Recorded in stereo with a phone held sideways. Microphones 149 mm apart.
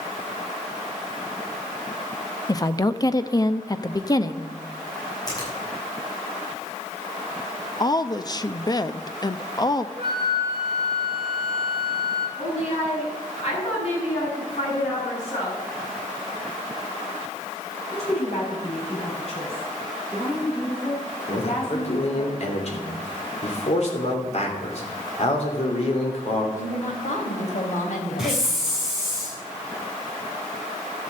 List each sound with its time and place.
2.5 s a woman speaking: 25° left (ahead or behind), 0.6 m
5.3 s a finger snap: 25° left (ahead or behind), 7.5 m
7.8 s a woman speaking: 30° left (ahead or behind), 0.5 m
10.0 s a flute: 35° right (ahead or behind), 1.9 m
12.4 s a woman speaking: 45° left (ahead or behind), 8 m
17.9 s a woman speaking: 45° left (ahead or behind), 5.5 m
21.3 s a man speaking: 50° left (ahead or behind), 3 m
26.6 s a woman speaking: 60° left (ahead or behind), 3.5 m
28.2 s a hiss: centre (ahead or behind), 6.5 m